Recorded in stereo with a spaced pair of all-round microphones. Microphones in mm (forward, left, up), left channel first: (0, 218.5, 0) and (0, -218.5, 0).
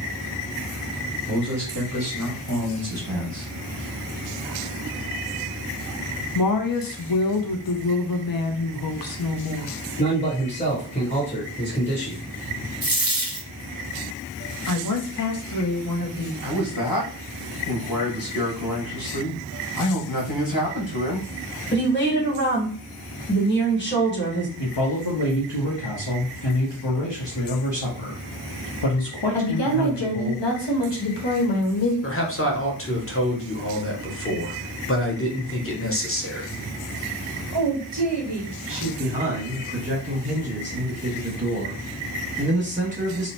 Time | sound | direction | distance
1.3 | a man speaking | 25° right (ahead or behind) | 1.4 m
6.3 | a woman speaking | 55° left (ahead or behind) | 0.5 m
10.0 | a man speaking | 15° left (ahead or behind) | 1.1 m
12.8 | a dropped coin | 30° right (ahead or behind) | 1.1 m
14.7 | a woman speaking | 45° left (ahead or behind) | 0.7 m
16.4 | a man speaking | 50° left (ahead or behind) | 1.1 m
21.7 | a woman speaking | 25° left (ahead or behind) | 1.1 m
24.6 | a man speaking | 75° left (ahead or behind) | 0.8 m
29.3 | a woman speaking | 70° left (ahead or behind) | 1.1 m
32.0 | a man speaking | 30° left (ahead or behind) | 0.7 m
37.5 | a woman speaking | 65° right (ahead or behind) | 1.0 m
39.0 | a man speaking | 15° right (ahead or behind) | 1.6 m